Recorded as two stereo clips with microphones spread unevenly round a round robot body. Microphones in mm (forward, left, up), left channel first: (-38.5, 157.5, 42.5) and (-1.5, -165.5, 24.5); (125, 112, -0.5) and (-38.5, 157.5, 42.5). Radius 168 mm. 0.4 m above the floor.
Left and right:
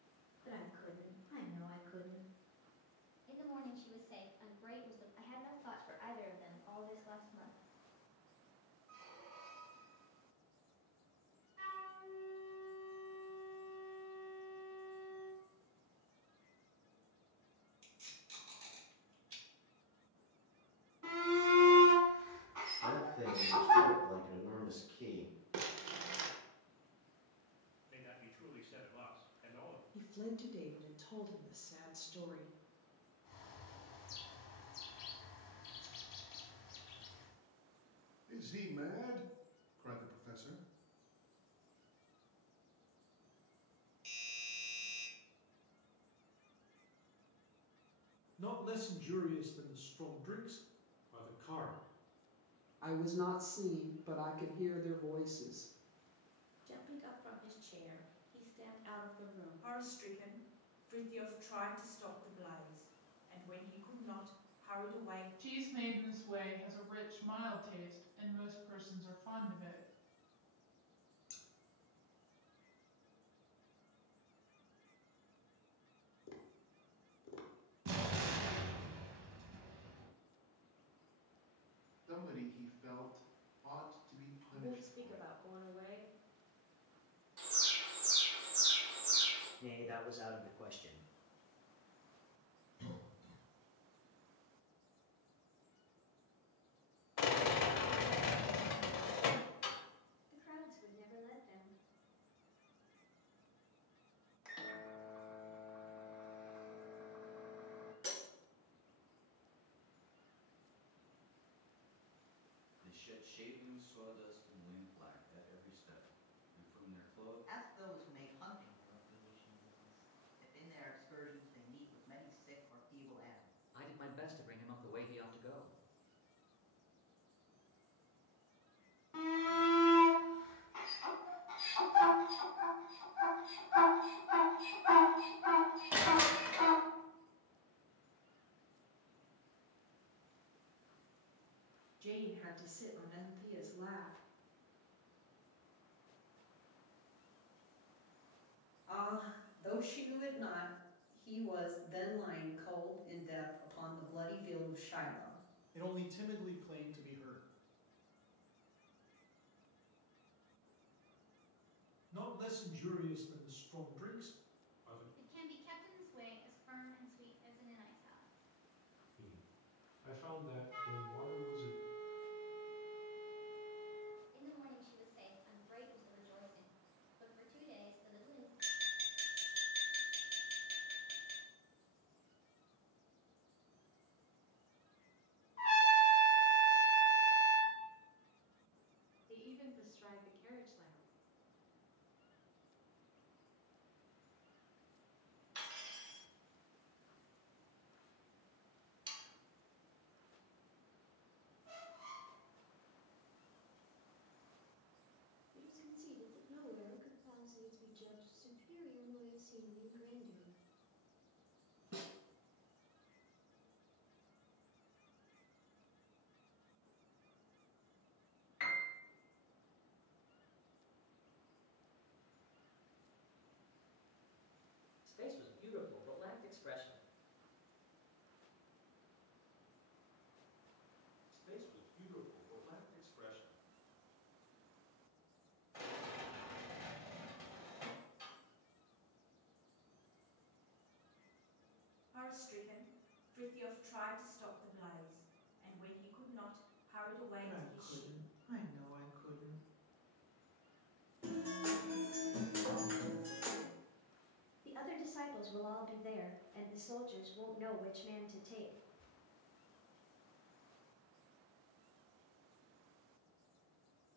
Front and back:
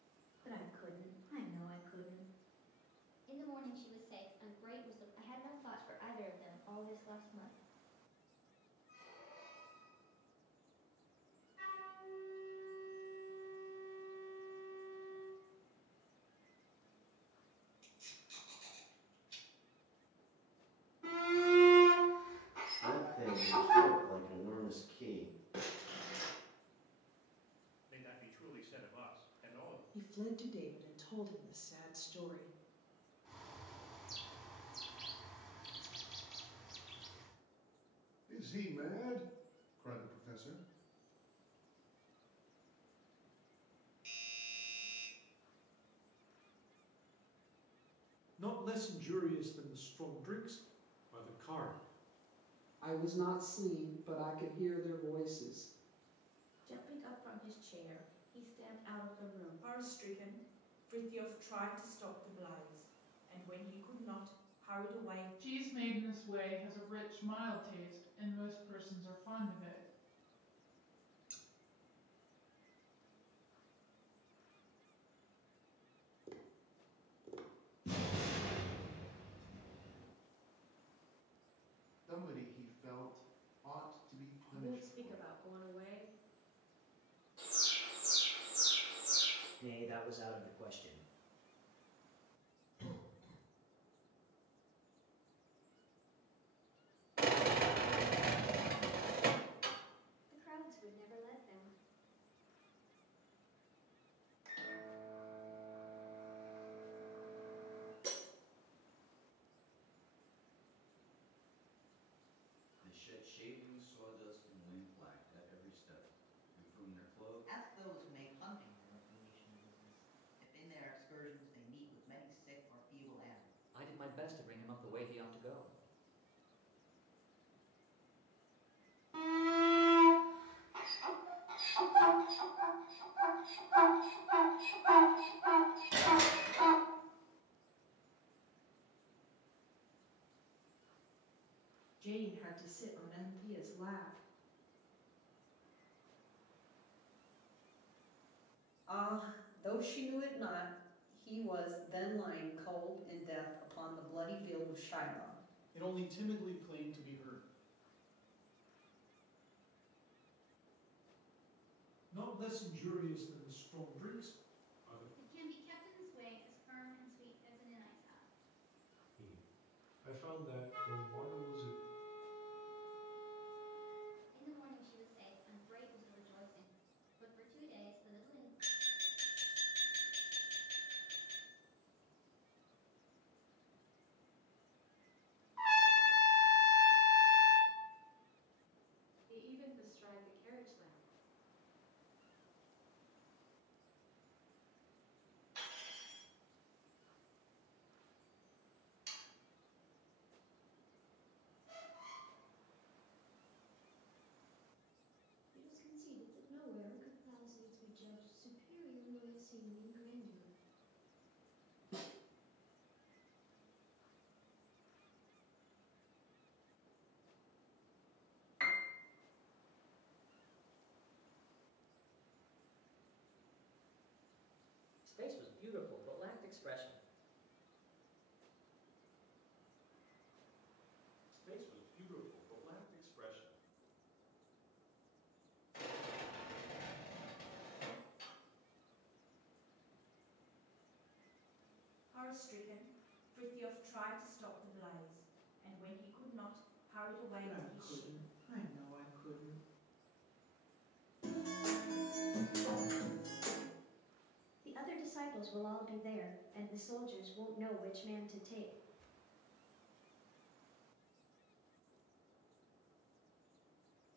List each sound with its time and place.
0.4 s a woman speaking: 80° left, 1.5 m; by 2.3 s 50° right, 1.4 m
3.3 s a woman speaking: 15° left, 1.2 m
5.2 s a woman speaking: 10° left, 1.2 m
8.9 s a squeak: 40° right, 0.5 m
11.6 s a flute: 35° right, 1.0 m
17.8 s tape being pulled: 120° right, 1.6 m
21.0 s a shout: 105° right, 1.8 m
22.8 s a man speaking: 25° right, 1.3 m
25.5 s crumpling: 105° right, 0.6 m
27.9 s a man speaking: 25° left, 1.1 m
29.9 s a woman speaking: 20° left, 1.0 m
33.2 s a bird: 80° left, 0.6 m
38.3 s a man speaking: 85° right, 1.0 m
44.0 s a doorbell: 85° right, 1.7 m
48.4 s a man speaking: 40° left, 0.8 m
52.8 s a woman speaking: 140° right, 0.8 m
56.7 s a woman speaking: 120° right, 1.0 m
59.6 s a woman speaking: 100° left, 1.2 m
65.4 s a woman speaking: 85° right, 1.8 m
71.3 s scissors: 75° left, 0.7 m
76.3 s tapping: 100° left, 0.7 m
77.8 s an explosion: 80° right, 0.6 m
82.1 s a man speaking: 90° right, 1.5 m
84.5 s a woman speaking: 145° right, 0.9 m
87.4 s an alarm: 75° right, 1.0 m
89.6 s a man speaking: 155° right, 0.9 m
92.8 s a cough: 45° left, 1.8 m
97.2 s a rattle: 120° left, 0.7 m
100.3 s a woman speaking: 50° left, 1.4 m
104.5 s a microwave: 160° right, 0.5 m
108.0 s breaking glass: 135° right, 1.8 m
112.8 s a man speaking: 80° right, 1.8 m
117.5 s a man speaking: 15° left, 1.8 m
123.7 s a man speaking: 115° left, 0.8 m
129.1 s a shout: 100° left, 1.2 m
135.9 s crushing: 165° right, 0.5 m
142.0 s a woman speaking: 85° right, 1.3 m
148.9 s a woman speaking: 35° left, 1.5 m
155.7 s a man speaking: 10° right, 0.9 m
162.1 s a man speaking: 95° right, 1.8 m
165.2 s a woman speaking: 135° right, 1.8 m
169.2 s a man speaking: 175° left, 1.5 m
170.7 s a flute: 75° right, 1.4 m
174.3 s a woman speaking: 140° right, 1.7 m
178.6 s tapping: 135° right, 1.9 m
185.6 s a trumpet: 40° left, 1.0 m
189.3 s a woman speaking: 175° right, 1.3 m
195.6 s cutlery clinking: 135° right, 1.3 m
199.1 s sawing: 155° right, 0.7 m
201.6 s a squeak: 120° right, 1.7 m
205.5 s a woman speaking: 140° right, 1.1 m
211.9 s a snare drum: 140° right, 1.4 m
218.6 s a piano: 65° left, 1.5 m
225.1 s a man speaking: 105° left, 0.9 m
231.3 s a man speaking: 75° left, 2.0 m
235.7 s a rattle: 5° right, 1.3 m
242.1 s a woman speaking: 140° right, 2 m
247.4 s a woman speaking: 130° right, 1.7 m
251.2 s a guitar: 10° right, 1.5 m
252.6 s a cupboard door: 125° right, 1.0 m
254.7 s a woman speaking: 10° left, 1.1 m
259.0 s tearing paper: 35° left, 0.8 m